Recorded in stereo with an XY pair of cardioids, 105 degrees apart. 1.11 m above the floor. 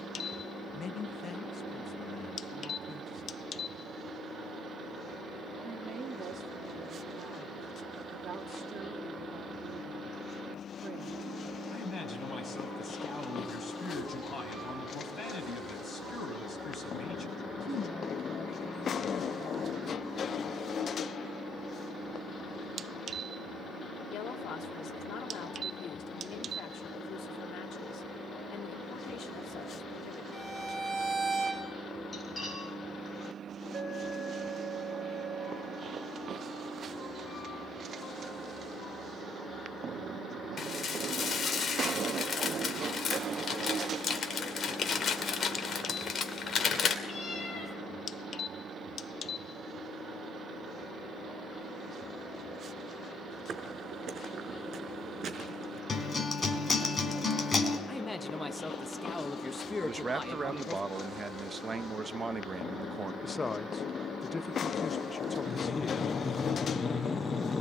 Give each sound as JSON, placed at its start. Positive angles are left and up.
{"t": 0.7, "sound": "a man speaking", "azimuth_deg": 50, "distance_m": 1.0}
{"t": 5.6, "sound": "a woman speaking", "azimuth_deg": -50, "distance_m": 2.0}
{"t": 11.7, "sound": "a man speaking", "azimuth_deg": 25, "distance_m": 7.0}
{"t": 17.6, "sound": "a woman speaking", "azimuth_deg": 40, "distance_m": 9.5}
{"t": 24.1, "sound": "a woman speaking", "azimuth_deg": 70, "distance_m": 2.5}
{"t": 30.3, "sound": "a violin", "azimuth_deg": -10, "distance_m": 4.5}
{"t": 32.1, "sound": "cutlery clinking", "azimuth_deg": 15, "distance_m": 8.5}
{"t": 33.7, "sound": "an alarm", "azimuth_deg": -25, "distance_m": 7.0}
{"t": 40.6, "sound": "dishes clattering", "azimuth_deg": 45, "distance_m": 3.0}
{"t": 47.0, "sound": "a cat meowing", "azimuth_deg": 30, "distance_m": 7.0}
{"t": 53.5, "sound": "footsteps", "azimuth_deg": -60, "distance_m": 5.0}
{"t": 55.9, "sound": "a guitar", "azimuth_deg": 30, "distance_m": 3.5}
{"t": 57.9, "sound": "a man speaking", "azimuth_deg": 20, "distance_m": 1.3}
{"t": 59.8, "sound": "a man speaking", "azimuth_deg": -30, "distance_m": 1.1}
{"t": 63.2, "sound": "a man speaking", "azimuth_deg": 25, "distance_m": 0.7}
{"t": 65.5, "sound": "breathing", "azimuth_deg": 35, "distance_m": 0.9}